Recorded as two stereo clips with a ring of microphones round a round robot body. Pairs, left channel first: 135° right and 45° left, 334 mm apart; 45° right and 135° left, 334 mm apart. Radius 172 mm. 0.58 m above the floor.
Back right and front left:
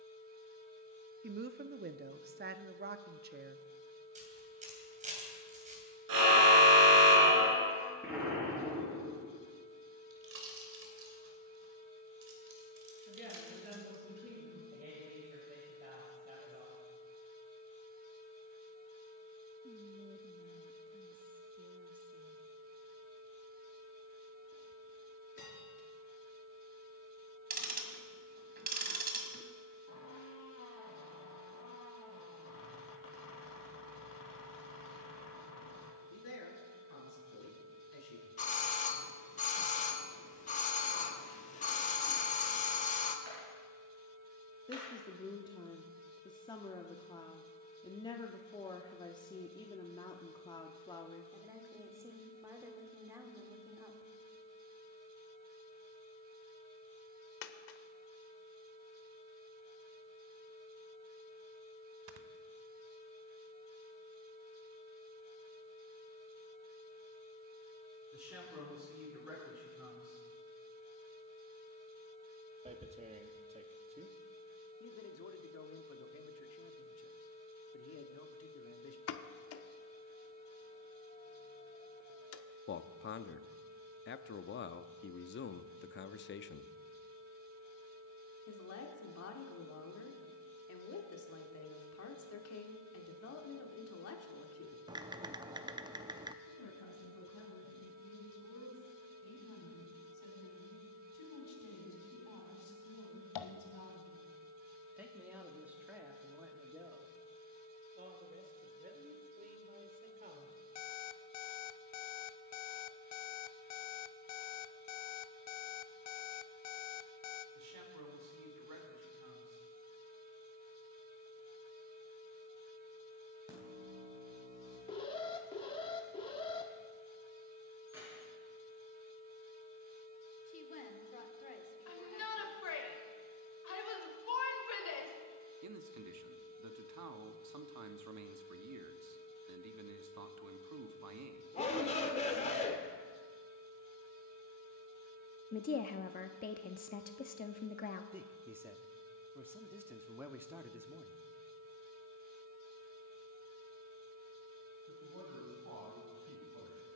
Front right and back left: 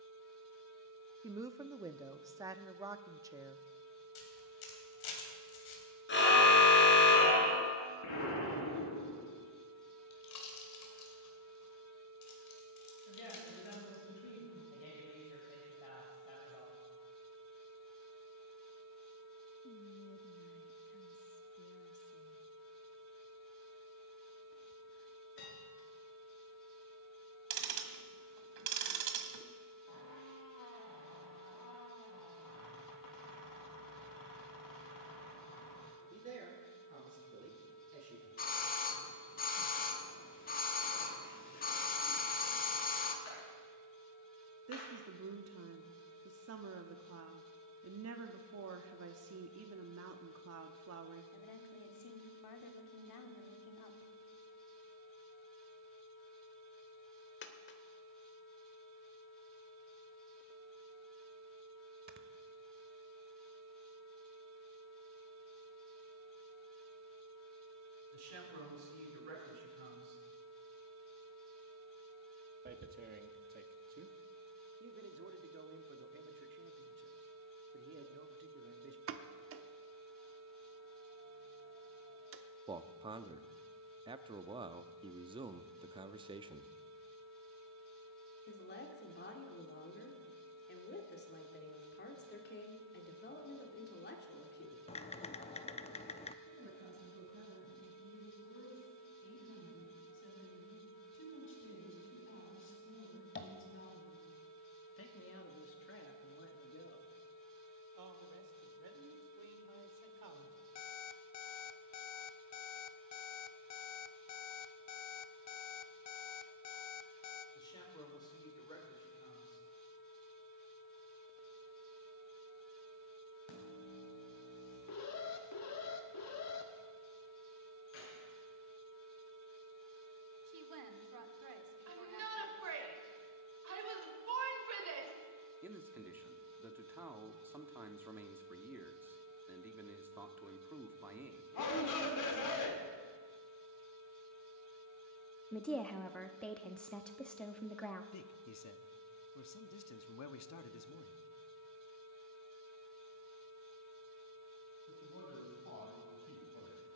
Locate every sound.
1.2 s a woman speaking: 65° left, 0.6 m
4.2 s a camera shutter: 25° right, 3 m
6.1 s a car horn: 15° left, 3.5 m
8.0 s an explosion: 35° right, 8 m
10.1 s a pop: 5° right, 2.5 m
13.1 s a woman speaking: 20° right, 8.5 m
14.7 s a man speaking: 20° right, 3.5 m
19.6 s whispering: 20° right, 0.7 m
25.4 s a bell: 65° right, 5 m
27.5 s ticking: 110° left, 1.7 m
29.9 s a squeak: 80° right, 4.5 m
36.0 s a man speaking: 155° right, 7 m
38.4 s a doorbell: 85° right, 1.5 m
43.2 s a clap: 15° right, 6.5 m
44.7 s a woman speaking: 150° left, 1.0 m
51.3 s a woman speaking: 35° right, 1.7 m
57.4 s a dropped coin: 105° right, 1.1 m
62.1 s snoring: 70° left, 0.9 m
68.1 s a man speaking: 130° left, 7.5 m
72.7 s tearing paper: 100° left, 0.9 m
74.8 s a man speaking: 175° right, 1.2 m
79.1 s a pop: straight behind, 0.9 m
82.7 s a man speaking: 160° right, 0.7 m
88.5 s a woman speaking: 100° right, 2 m
94.9 s typing on a keyboard: 10° right, 0.6 m
96.5 s a woman speaking: 165° right, 6.5 m
98.0 s a woman speaking: 100° right, 4.5 m
103.3 s tapping: 105° right, 1.3 m
105.0 s a man speaking: 40° right, 1.3 m
108.0 s a man speaking: 110° left, 1.7 m
110.8 s an alarm clock: 90° right, 0.7 m
117.5 s a man speaking: 30° left, 2.5 m
123.5 s a microwave: 35° right, 4 m
124.9 s an alarm: 65° right, 1.3 m
127.9 s keys jangling: 40° right, 6 m
130.5 s a woman speaking: 160° left, 1.7 m
131.9 s a shout: straight behind, 3 m
135.6 s a man speaking: 55° left, 0.9 m
141.5 s a shout: 65° right, 2 m
145.5 s a woman speaking: 130° right, 0.8 m
148.1 s a man speaking: 35° right, 0.8 m
154.9 s a man speaking: straight ahead, 3.5 m